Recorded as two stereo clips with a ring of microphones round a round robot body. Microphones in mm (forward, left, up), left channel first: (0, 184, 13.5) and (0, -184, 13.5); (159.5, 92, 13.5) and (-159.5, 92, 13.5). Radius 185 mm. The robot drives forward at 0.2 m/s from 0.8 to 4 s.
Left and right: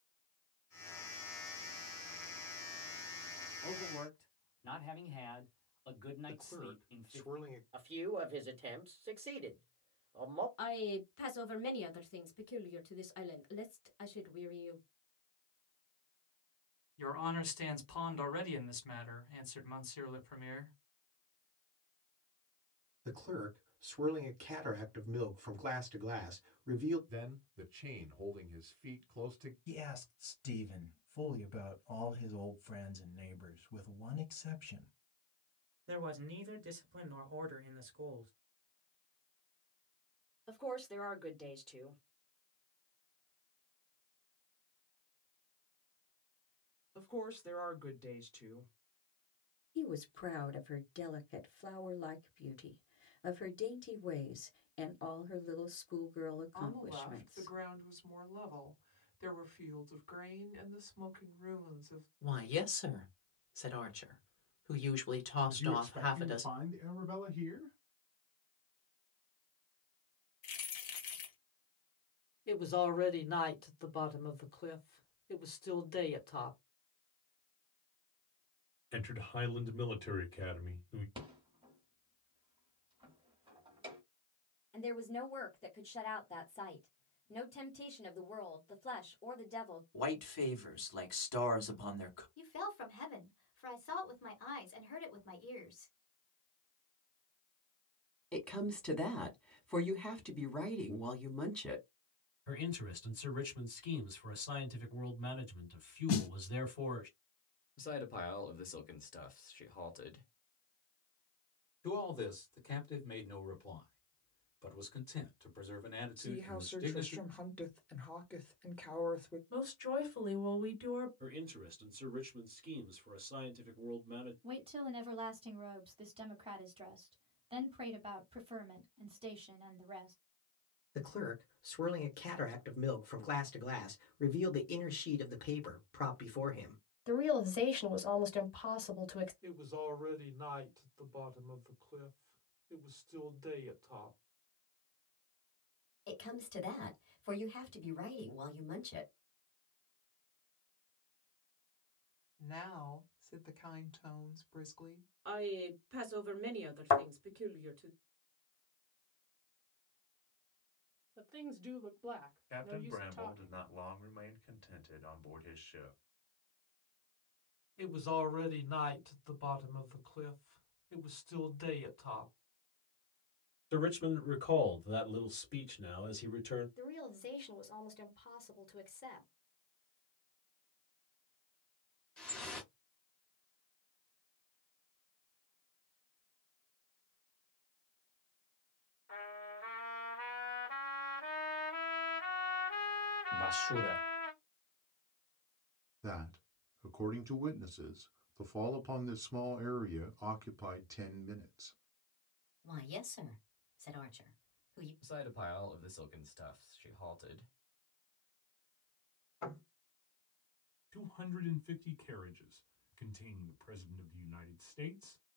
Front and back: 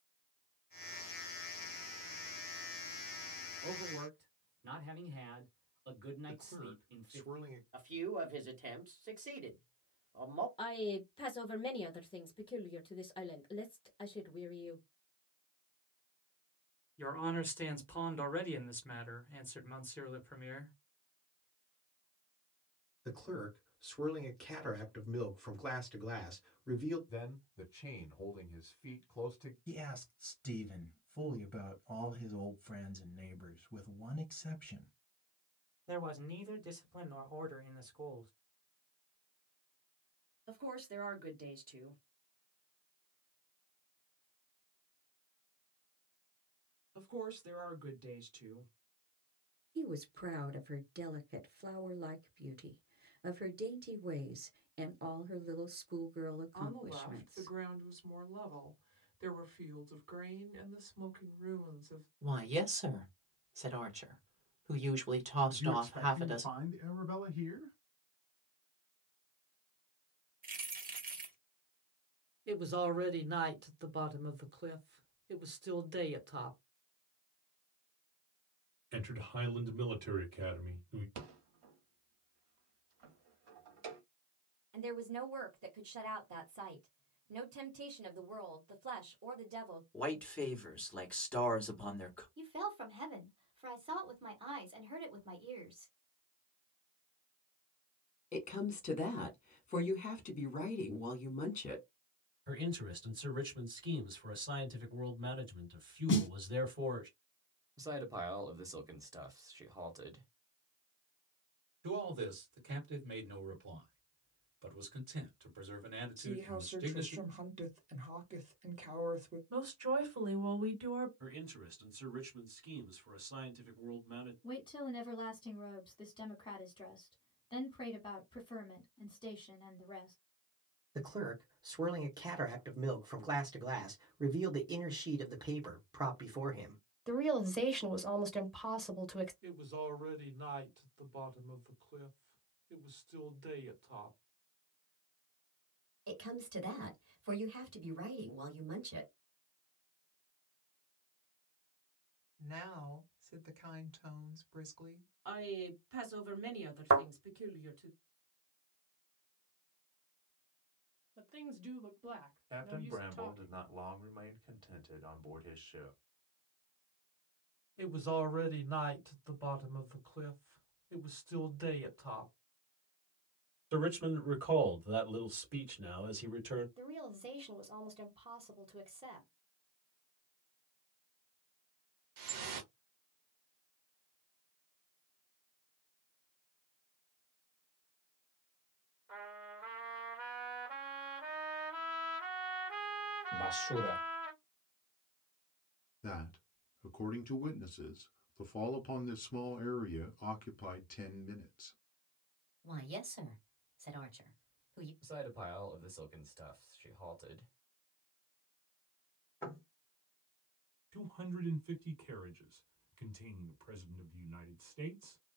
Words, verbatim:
Overworked, not having had a good night's sleep in fifty... A few of his attempts succeeded. Mo I pass over many other things peculiar to this island, lest I should weary you. Your honor stands pawned already in this matter, answered Monsieur le Premier. The clerk, swirling a cataract of milk from glass to glass, revealed then the chain holding his feet close to... He asked Stephen fully about all his old friends and neighbors, with one exception. There was neither discipline nor order in the schools. Of course, there are good days, too. Of course, there are good days, too. He was proud of her delicate, flower-like beauty, of her dainty ways, and all her little schoolgirl accomplishments. On the left, the ground was more level. There were fields of grain and the smoking ruins of... Why, yes, sir, said Archer, who usually tossed off half a dozen... Did you find Arabella here? It was already night at the bottom of the cliff. It was still day at top. Entered Highland Military Academy. And there was no work that could shut out that sight. No temptation of the world, the flesh, or the devil. White favors like stars upon their... You fell from heaven, for I saw it with my eyes and heard it with my ears. It comes to that, for you have to be writing while you munch it. Her interest in Sir Richmond's schemes for a scientific world management of fuel was therefore... Beside a pile of the silken stuffs, she halted. To all this, the captive made no reply, but was content to preserve an attitude... See how Sir Tristram hunteth and hawketh and cowereth with... Most joyfully while we do our... Her interest in Sir Richmond's schemes for a scientific world management... Wait till in everlasting robes this democrat is dressed, then prate about preferment and station and the rest. The clerk, swirling a cataract of milk from glass to glass, revealed the inner sheet of the paper propped before him. The realization was almost impossible to ex- It was already night at the bottom of the cliff. It was still day at top. It comes to that, for you have to be writing while you munch it. Now, said the kind tones briskly, I pass over many other things peculiar to... But things do look black. Captain no Bramble did not long remain contented on board his ship. It was already night at the bottom of the cliff. It was still day at top. Sir Richmond recalled that little speech now as he returned. The realization was almost impossible to accept. Basura. That, according to witnesses, the fall upon this small area occupied ten minutes. Why, yes, sir, said Archer, who you... Beside a pile of the silken stuffs, she halted. two hundred fifty carriages, containing the President of the United States,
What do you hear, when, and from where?
3.6 s a man speaking: 135° left, 1.5 m; by 7.3 s 140° left, 1.5 m
6.3 s a man speaking: 175° left, 1.0 m
7.7 s a man speaking: 145° right, 0.9 m
10.6 s a woman speaking: 70° left, 1.2 m
17.0 s a man speaking: 80° left, 1.4 m
23.1 s a man speaking: 85° right, 1.2 m
27.1 s a man speaking: 65° right, 1.0 m
29.7 s a man speaking: 85° left, 1.5 m
35.9 s a man speaking: 110° right, 0.8 m
40.5 s a woman speaking: 175° left, 1.1 m
47.0 s a woman speaking: 170° left, 1.3 m
49.8 s a woman speaking: 135° left, 0.9 m
56.5 s a woman speaking: 140° left, 2 m
62.2 s a woman speaking: 120° left, 1.2 m
65.5 s a man speaking: 155° right, 2.0 m
70.4 s keys jangling: 120° left, 1.0 m
72.5 s a man speaking: 140° left, 0.9 m
78.9 s a man speaking: 155° left, 1.4 m
81.2 s a rattle: 165° right, 0.9 m
84.7 s a woman speaking: 160° left, 1.1 m
89.9 s a man speaking: 85° left, 1.6 m
92.4 s a woman speaking: 115° left, 1.6 m
98.3 s a woman speaking: 10° left, 0.7 m
102.5 s a man speaking: 135° left, 2.5 m
106.1 s a snare drum: 45° left, 0.6 m
107.8 s a man speaking: 115° left, 0.7 m
111.8 s a man speaking: 165° left, 1.3 m
116.2 s a woman speaking: 170° left, 0.9 m
119.5 s a woman speaking: 145° left, 1.6 m
121.2 s a man speaking: 150° right, 1.5 m
124.4 s a woman speaking: 45° right, 0.7 m
130.9 s a man speaking: 120° left, 0.8 m
137.1 s a woman speaking: 90° left, 1.5 m
139.4 s a man speaking: 165° right, 1.1 m
146.1 s a woman speaking: 145° left, 1.8 m
152.4 s a woman speaking: 165° left, 1.2 m
155.2 s a woman speaking: 140° right, 1.3 m
156.9 s a thud: 130° left, 1.8 m
161.2 s a woman speaking: 155° right, 0.7 m
162.5 s a man speaking: 120° left, 1.4 m
167.8 s a man speaking: 105° left, 1.9 m
173.7 s a man speaking: 145° left, 1.5 m
176.8 s a woman speaking: 125° left, 1.1 m
182.2 s dripping: 175° left, 0.8 m
189.1 s a trumpet: 130° left, 2 m
193.3 s a man speaking: 65° left, 1.3 m
196.0 s a man speaking: 20° right, 0.7 m
202.6 s a woman speaking: 120° left, 1.8 m
205.0 s a man speaking: 125° left, 2 m
209.4 s knocking: 80° left, 1.5 m
210.9 s a man speaking: 170° left, 1.8 m